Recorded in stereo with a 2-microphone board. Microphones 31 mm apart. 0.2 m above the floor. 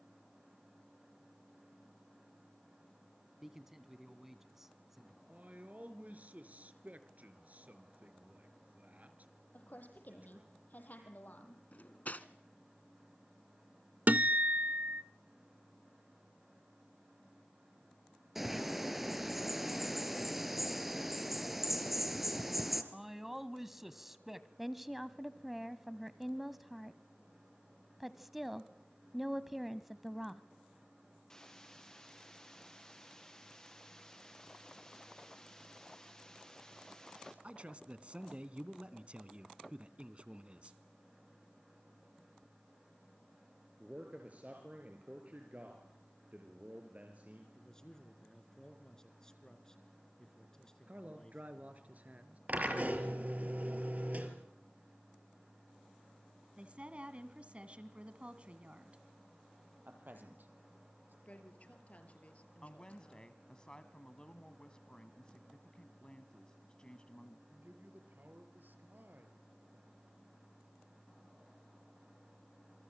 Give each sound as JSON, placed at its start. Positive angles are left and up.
{"t": 3.4, "sound": "a man speaking", "side_deg": -10, "distance_m": 2.0}
{"t": 5.3, "sound": "a man speaking", "side_deg": -55, "distance_m": 3.5}
{"t": 9.5, "sound": "a woman speaking", "side_deg": 65, "distance_m": 5.5}
{"t": 11.7, "sound": "cutlery clinking", "side_deg": 55, "distance_m": 1.4}
{"t": 14.1, "sound": "a guitar", "side_deg": -65, "distance_m": 0.6}
{"t": 18.4, "sound": "a bird", "side_deg": -5, "distance_m": 3.0}
{"t": 22.9, "sound": "a man speaking", "side_deg": -10, "distance_m": 1.2}
{"t": 24.6, "sound": "a woman speaking", "side_deg": -5, "distance_m": 1.0}
{"t": 31.3, "sound": "a hiss", "side_deg": 20, "distance_m": 5.0}
{"t": 37.4, "sound": "a man speaking", "side_deg": -40, "distance_m": 1.7}
{"t": 43.8, "sound": "a man speaking", "side_deg": -50, "distance_m": 4.0}
{"t": 47.5, "sound": "a man speaking", "side_deg": 20, "distance_m": 3.0}
{"t": 50.9, "sound": "a man speaking", "side_deg": -50, "distance_m": 3.5}
{"t": 52.5, "sound": "a drill", "side_deg": -55, "distance_m": 4.5}
{"t": 56.6, "sound": "a woman speaking", "side_deg": -40, "distance_m": 2.0}
{"t": 59.9, "sound": "a man speaking", "side_deg": -75, "distance_m": 6.0}
{"t": 61.2, "sound": "a woman speaking", "side_deg": 45, "distance_m": 4.5}
{"t": 62.6, "sound": "a woman speaking", "side_deg": 30, "distance_m": 1.5}
{"t": 67.5, "sound": "a man speaking", "side_deg": -75, "distance_m": 4.0}